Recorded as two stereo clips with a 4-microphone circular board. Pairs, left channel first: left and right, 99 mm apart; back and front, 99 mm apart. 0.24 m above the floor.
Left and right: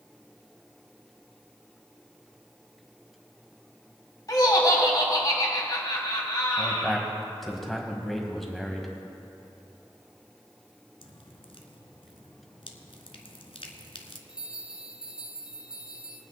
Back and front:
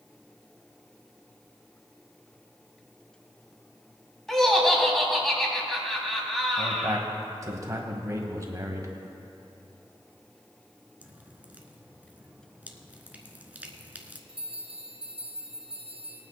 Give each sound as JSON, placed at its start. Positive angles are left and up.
{"t": 4.3, "sound": "laughter", "azimuth_deg": 95, "distance_m": 2.0}
{"t": 6.6, "sound": "a man speaking", "azimuth_deg": 5, "distance_m": 1.7}
{"t": 11.0, "sound": "dripping", "azimuth_deg": 75, "distance_m": 1.0}
{"t": 14.3, "sound": "a bell", "azimuth_deg": -10, "distance_m": 2.5}